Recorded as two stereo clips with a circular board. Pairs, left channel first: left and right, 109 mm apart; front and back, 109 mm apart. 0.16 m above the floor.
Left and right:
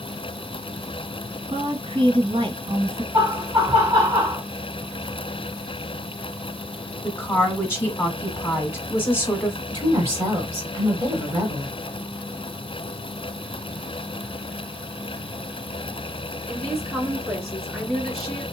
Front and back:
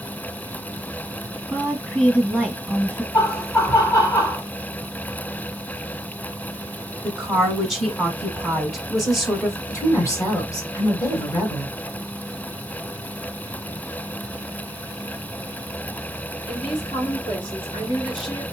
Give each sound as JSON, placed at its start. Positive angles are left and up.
{"t": 1.5, "sound": "a woman speaking", "azimuth_deg": -75, "distance_m": 1.6}
{"t": 3.1, "sound": "laughter", "azimuth_deg": -35, "distance_m": 2.0}
{"t": 7.0, "sound": "a woman speaking", "azimuth_deg": 95, "distance_m": 1.2}
{"t": 9.7, "sound": "a woman speaking", "azimuth_deg": -40, "distance_m": 1.7}
{"t": 16.5, "sound": "a woman speaking", "azimuth_deg": 0, "distance_m": 2.5}